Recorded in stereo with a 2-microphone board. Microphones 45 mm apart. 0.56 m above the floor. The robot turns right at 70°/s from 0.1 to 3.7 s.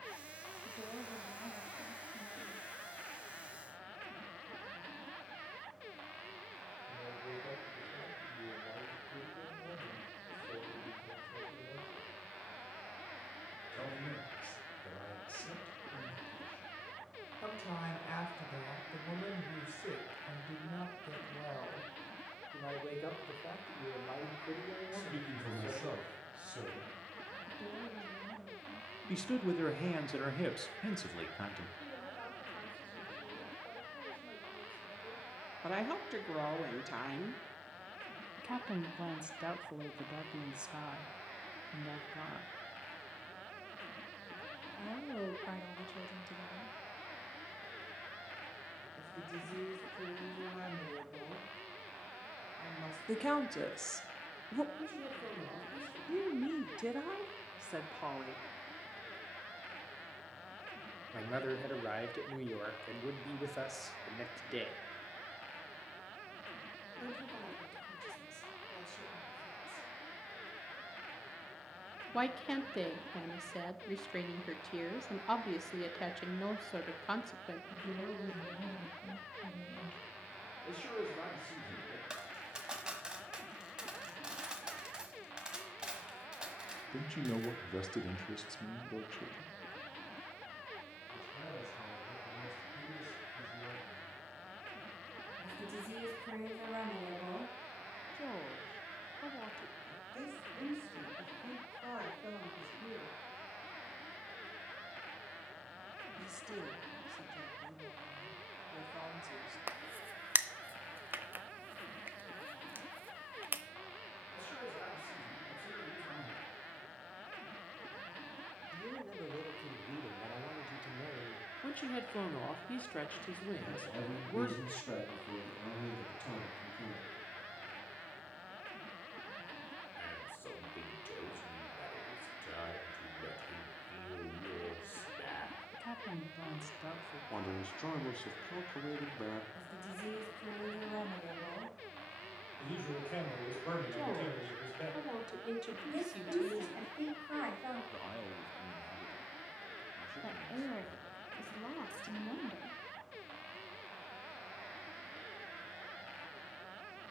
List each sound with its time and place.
0.7 s a woman speaking: 75° right, 1.2 m; by 2.8 s 75° left, 1.2 m
6.9 s a man speaking: 60° left (ahead or behind), 3.5 m
13.7 s a man speaking: 35° left (ahead or behind), 3 m
17.4 s a woman speaking: 50° left (ahead or behind), 2.0 m
22.5 s a man speaking: 45° left (ahead or behind), 1.7 m
24.9 s a man speaking: 25° right (ahead or behind), 2.5 m
27.5 s a woman speaking: 10° left (ahead or behind), 1.1 m
29.1 s a man speaking: 15° left (ahead or behind), 0.7 m
31.8 s a woman speaking: 35° left (ahead or behind), 2.5 m
35.6 s a woman speaking: 5° right (ahead or behind), 0.8 m
38.4 s a woman speaking: 20° right (ahead or behind), 0.7 m
44.8 s a woman speaking: 10° left (ahead or behind), 0.9 m
49.0 s a woman speaking: 5° left (ahead or behind), 1.2 m
53.1 s a woman speaking: 10° left (ahead or behind), 0.8 m
54.8 s a woman speaking: 55° right (ahead or behind), 2.0 m
56.1 s a woman speaking: 20° right (ahead or behind), 0.8 m
61.1 s a man speaking: centre (ahead or behind), 0.9 m
67.0 s a woman speaking: 15° left (ahead or behind), 2.5 m
72.1 s a woman speaking: 10° left (ahead or behind), 0.8 m
77.7 s a woman speaking: 25° left (ahead or behind), 3.5 m
80.7 s a man speaking: 20° left (ahead or behind), 1.5 m
82.1 s a dropped coin: 20° right (ahead or behind), 1.5 m
86.9 s a man speaking: 15° left (ahead or behind), 0.8 m
91.1 s a man speaking: 75° left (ahead or behind), 6 m
95.4 s a woman speaking: 70° right (ahead or behind), 5 m
98.1 s a woman speaking: 20° left (ahead or behind), 0.7 m
99.8 s a woman speaking: 70° right (ahead or behind), 3 m
106.2 s a woman speaking: 15° right (ahead or behind), 1.2 m
109.7 s a crack: 50° right (ahead or behind), 0.7 m
114.3 s a man speaking: 55° left (ahead or behind), 5.5 m
118.7 s a man speaking: 25° right (ahead or behind), 1.1 m
121.6 s a woman speaking: 30° left (ahead or behind), 1.0 m
123.5 s a man speaking: 40° left (ahead or behind), 3 m
130.0 s a man speaking: 50° left (ahead or behind), 1.9 m
135.7 s a woman speaking: 10° left (ahead or behind), 0.8 m
137.3 s a man speaking: 25° left (ahead or behind), 0.9 m
139.6 s a woman speaking: 75° left (ahead or behind), 3 m
142.6 s a man speaking: 35° left (ahead or behind), 3 m
143.9 s a woman speaking: 15° right (ahead or behind), 1.4 m
145.7 s a woman speaking: 70° right (ahead or behind), 3.5 m
147.9 s a man speaking: centre (ahead or behind), 0.9 m
150.2 s a woman speaking: 20° left (ahead or behind), 0.9 m